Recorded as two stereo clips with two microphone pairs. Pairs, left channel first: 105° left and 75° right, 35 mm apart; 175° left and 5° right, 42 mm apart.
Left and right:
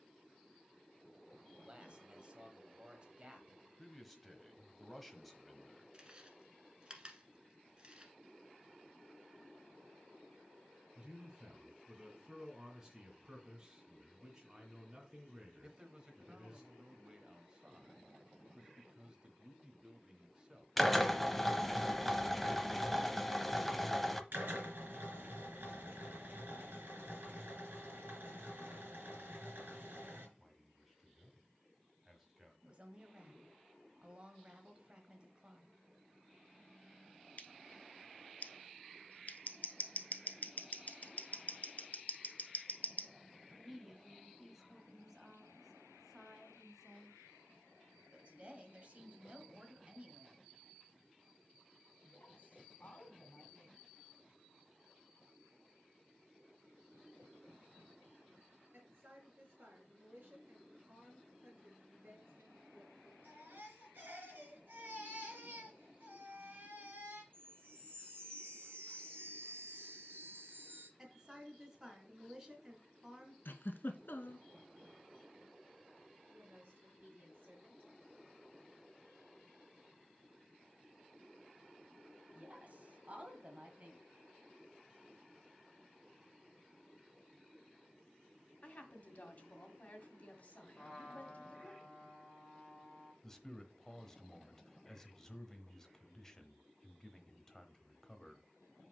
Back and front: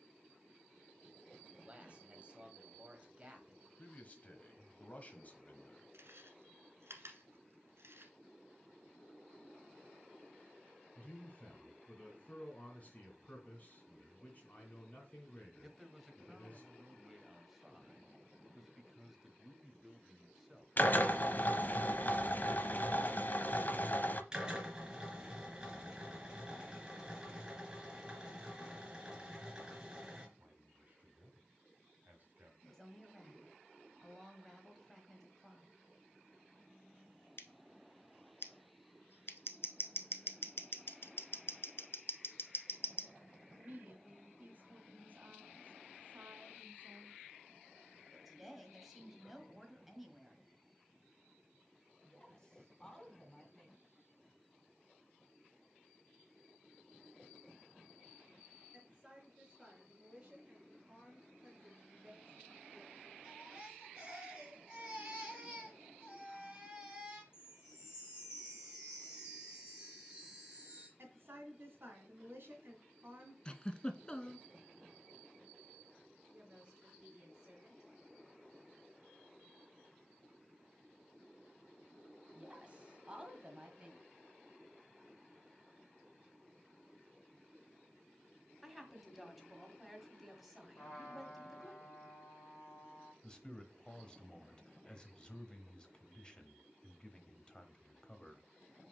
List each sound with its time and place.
1.4 s a man speaking: 40° right, 1.2 m
3.8 s a man speaking: 165° right, 1.2 m
5.9 s chewing: 15° right, 1.2 m
10.9 s a man speaking: 140° right, 2.0 m
15.6 s a man speaking: 90° right, 1.0 m
20.8 s a drill: 165° right, 0.6 m
24.3 s a drill: 75° right, 3.5 m
30.4 s a man speaking: 5° left, 2 m
32.6 s a woman speaking: 110° right, 1.1 m
37.4 s scissors: 150° left, 0.6 m
43.5 s a woman speaking: 5° left, 1.5 m
48.1 s a woman speaking: 90° right, 1.3 m
52.0 s a woman speaking: 105° left, 2.5 m
58.7 s a woman speaking: 75° right, 3 m
63.2 s a baby crying: 70° right, 3 m
67.3 s a chime: 75° right, 3.5 m
71.0 s a woman speaking: 15° right, 2 m
73.5 s a giggle: 105° left, 0.6 m
76.3 s a woman speaking: 75° right, 3 m
82.3 s a woman speaking: 60° right, 1.4 m
88.6 s a woman speaking: 85° left, 1.7 m
90.8 s a trumpet: 170° left, 2.5 m
93.2 s a man speaking: 160° left, 0.9 m